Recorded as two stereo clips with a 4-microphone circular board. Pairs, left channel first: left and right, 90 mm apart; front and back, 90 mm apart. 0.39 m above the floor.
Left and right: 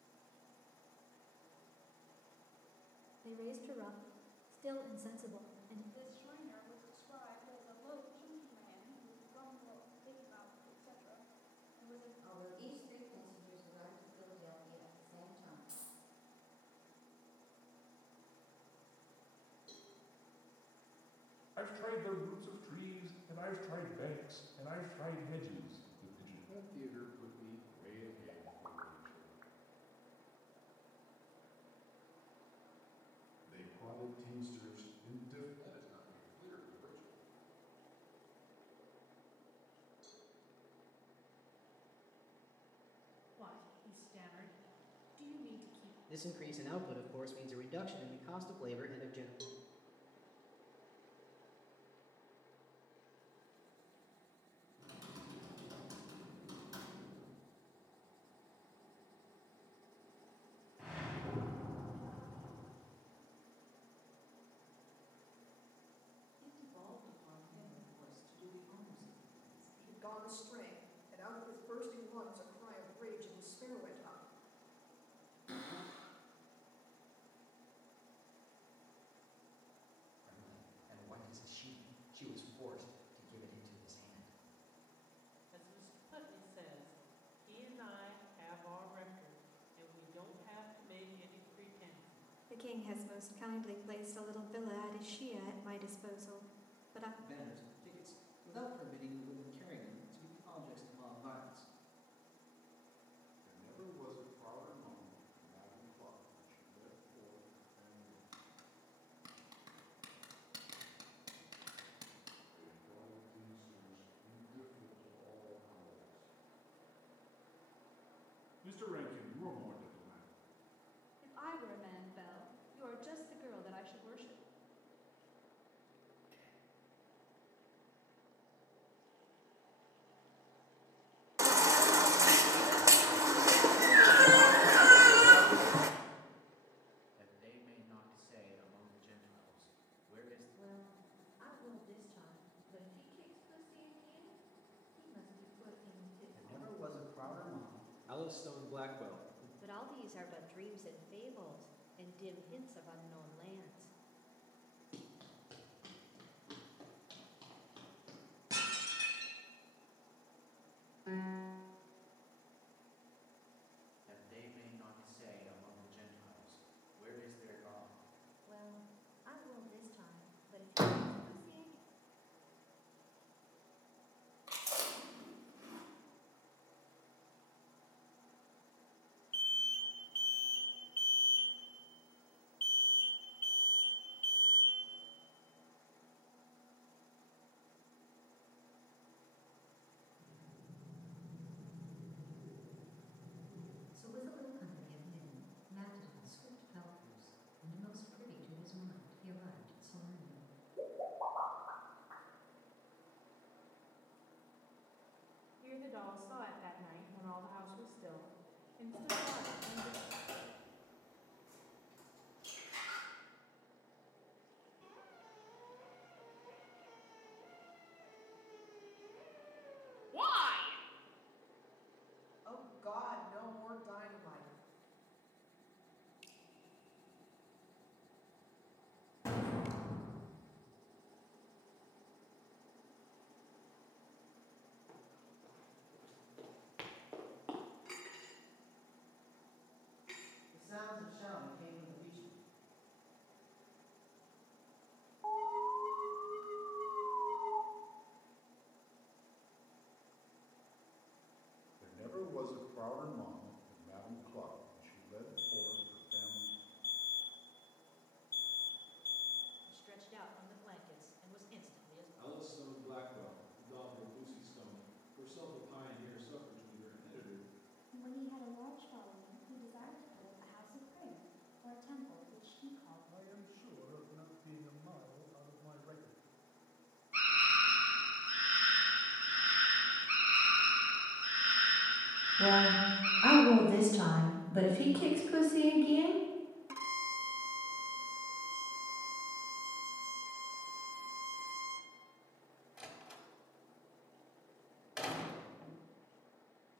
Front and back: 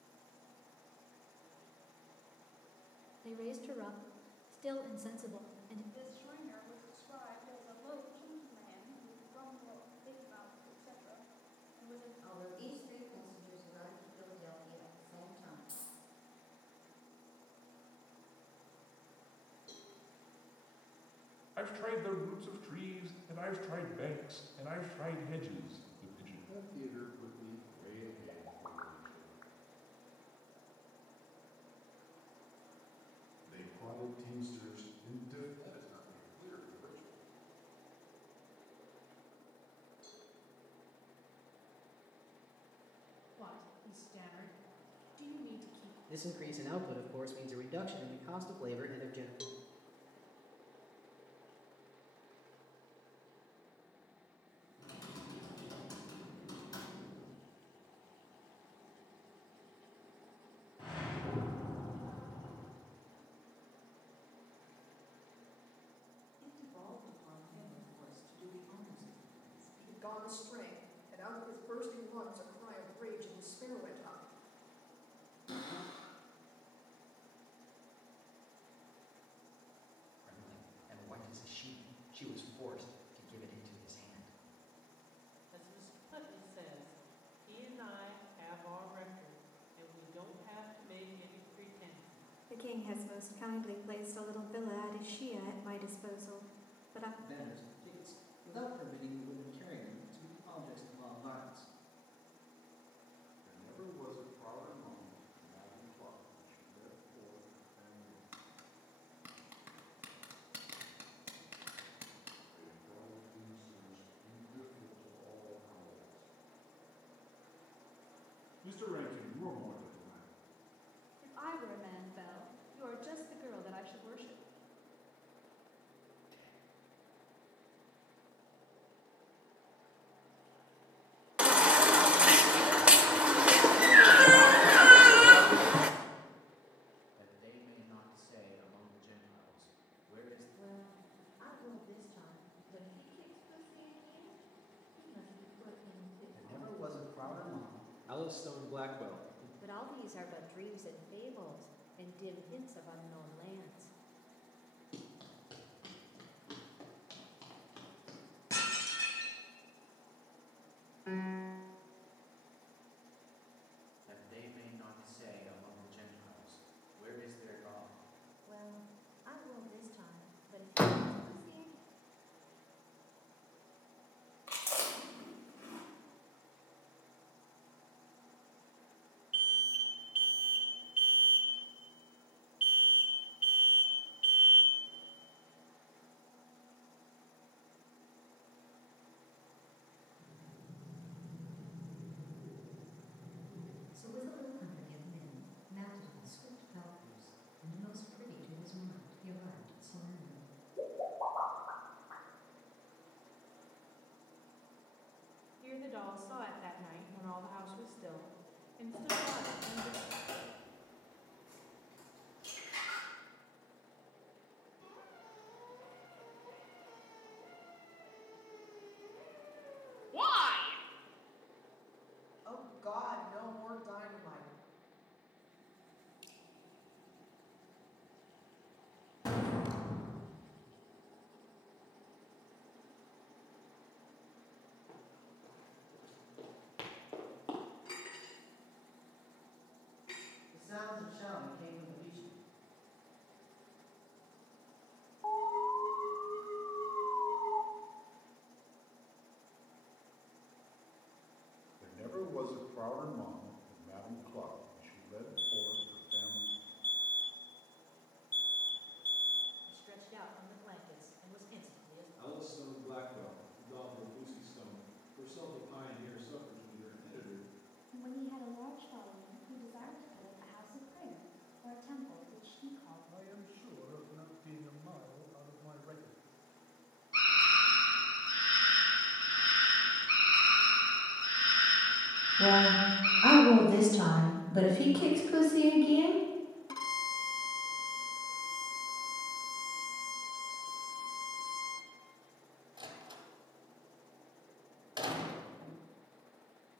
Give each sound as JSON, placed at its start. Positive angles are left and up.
{"t": 3.2, "sound": "a woman speaking", "azimuth_deg": -105, "distance_m": 0.8}
{"t": 5.9, "sound": "a woman speaking", "azimuth_deg": 55, "distance_m": 2.5}
{"t": 12.2, "sound": "a woman speaking", "azimuth_deg": -70, "distance_m": 3.5}
{"t": 15.7, "sound": "a dropped coin", "azimuth_deg": -10, "distance_m": 2.5}
{"t": 19.7, "sound": "a cowbell", "azimuth_deg": -20, "distance_m": 2.0}
{"t": 21.6, "sound": "a man speaking", "azimuth_deg": 100, "distance_m": 1.4}
{"t": 26.5, "sound": "a man speaking", "azimuth_deg": 10, "distance_m": 2.5}
{"t": 28.3, "sound": "a pop", "azimuth_deg": -45, "distance_m": 0.7}
{"t": 33.5, "sound": "a man speaking", "azimuth_deg": 45, "distance_m": 2.5}
{"t": 35.6, "sound": "a man speaking", "azimuth_deg": -45, "distance_m": 2.5}
{"t": 40.0, "sound": "a cowbell", "azimuth_deg": -5, "distance_m": 4.0}
{"t": 43.4, "sound": "a woman speaking", "azimuth_deg": -25, "distance_m": 1.7}
{"t": 46.1, "sound": "a man speaking", "azimuth_deg": 160, "distance_m": 0.8}
{"t": 49.4, "sound": "a cowbell", "azimuth_deg": -105, "distance_m": 0.6}
{"t": 54.8, "sound": "typing on a keyboard", "azimuth_deg": -45, "distance_m": 1.5}
{"t": 60.8, "sound": "a whoosh", "azimuth_deg": -10, "distance_m": 2.5}
{"t": 66.4, "sound": "a woman speaking", "azimuth_deg": -55, "distance_m": 2.5}
{"t": 69.8, "sound": "a woman speaking", "azimuth_deg": 40, "distance_m": 1.7}
{"t": 75.5, "sound": "a cupboard door", "azimuth_deg": 20, "distance_m": 1.7}
{"t": 80.3, "sound": "a man speaking", "azimuth_deg": -75, "distance_m": 2.0}
{"t": 85.5, "sound": "a woman speaking", "azimuth_deg": -140, "distance_m": 1.5}
{"t": 92.5, "sound": "a woman speaking", "azimuth_deg": -15, "distance_m": 0.9}
{"t": 97.2, "sound": "a man speaking", "azimuth_deg": 5, "distance_m": 3.0}
{"t": 103.5, "sound": "a man speaking", "azimuth_deg": -50, "distance_m": 2.5}
{"t": 108.3, "sound": "tapping", "azimuth_deg": -115, "distance_m": 0.9}
{"t": 112.5, "sound": "a man speaking", "azimuth_deg": -60, "distance_m": 3.0}
{"t": 118.6, "sound": "a man speaking", "azimuth_deg": -20, "distance_m": 3.0}
{"t": 121.2, "sound": "a woman speaking", "azimuth_deg": -145, "distance_m": 0.9}
{"t": 126.3, "sound": "whispering", "azimuth_deg": -30, "distance_m": 1.6}
{"t": 131.4, "sound": "a baby crying", "azimuth_deg": -115, "distance_m": 0.5}
{"t": 137.2, "sound": "a man speaking", "azimuth_deg": -20, "distance_m": 1.8}
{"t": 140.6, "sound": "a woman speaking", "azimuth_deg": 10, "distance_m": 1.3}
{"t": 146.3, "sound": "a man speaking", "azimuth_deg": 25, "distance_m": 2.5}
{"t": 148.1, "sound": "a man speaking", "azimuth_deg": -135, "distance_m": 1.0}
{"t": 149.6, "sound": "a woman speaking", "azimuth_deg": 20, "distance_m": 1.0}
{"t": 154.9, "sound": "running footsteps", "azimuth_deg": -20, "distance_m": 3.0}
{"t": 158.5, "sound": "dishes clattering", "azimuth_deg": -50, "distance_m": 1.3}
{"t": 161.1, "sound": "a piano", "azimuth_deg": -65, "distance_m": 1.4}
{"t": 164.1, "sound": "a man speaking", "azimuth_deg": -20, "distance_m": 4.0}
{"t": 168.5, "sound": "a woman speaking", "azimuth_deg": -140, "distance_m": 1.0}
{"t": 170.8, "sound": "a door slam", "azimuth_deg": -70, "distance_m": 0.7}
{"t": 174.5, "sound": "chewing", "azimuth_deg": -50, "distance_m": 1.4}
{"t": 179.3, "sound": "an alarm", "azimuth_deg": 115, "distance_m": 1.3}
{"t": 190.2, "sound": "breathing", "azimuth_deg": -70, "distance_m": 4.0}
{"t": 193.9, "sound": "a woman speaking", "azimuth_deg": -15, "distance_m": 4.5}
{"t": 200.8, "sound": "a pop", "azimuth_deg": -30, "distance_m": 4.0}
{"t": 205.6, "sound": "a woman speaking", "azimuth_deg": -90, "distance_m": 1.2}
{"t": 208.9, "sound": "a crack", "azimuth_deg": -40, "distance_m": 4.0}
{"t": 214.8, "sound": "a squeak", "azimuth_deg": -10, "distance_m": 1.5}
{"t": 220.1, "sound": "a shout", "azimuth_deg": -65, "distance_m": 0.9}
{"t": 222.4, "sound": "a woman speaking", "azimuth_deg": 40, "distance_m": 2.0}
{"t": 226.2, "sound": "dripping", "azimuth_deg": 170, "distance_m": 1.5}
{"t": 229.2, "sound": "an explosion", "azimuth_deg": 40, "distance_m": 1.5}
{"t": 234.9, "sound": "running footsteps", "azimuth_deg": -15, "distance_m": 3.5}
{"t": 237.8, "sound": "cutlery clinking", "azimuth_deg": 0, "distance_m": 2.5}
{"t": 240.5, "sound": "a man speaking", "azimuth_deg": -50, "distance_m": 4.5}
{"t": 245.2, "sound": "an alarm", "azimuth_deg": 5, "distance_m": 1.0}
{"t": 251.8, "sound": "a man speaking", "azimuth_deg": 55, "distance_m": 1.4}
{"t": 255.4, "sound": "an alarm", "azimuth_deg": 55, "distance_m": 0.7}
{"t": 259.7, "sound": "a man speaking", "azimuth_deg": -165, "distance_m": 1.2}
{"t": 262.2, "sound": "a man speaking", "azimuth_deg": -45, "distance_m": 3.0}
{"t": 267.9, "sound": "a woman speaking", "azimuth_deg": 55, "distance_m": 2.5}
{"t": 273.1, "sound": "a man speaking", "azimuth_deg": -125, "distance_m": 1.4}
{"t": 277.1, "sound": "a scream", "azimuth_deg": -25, "distance_m": 1.9}
{"t": 282.4, "sound": "a woman speaking", "azimuth_deg": 30, "distance_m": 1.9}
{"t": 286.7, "sound": "a violin", "azimuth_deg": -35, "distance_m": 0.5}
{"t": 292.8, "sound": "a door slam", "azimuth_deg": -170, "distance_m": 1.3}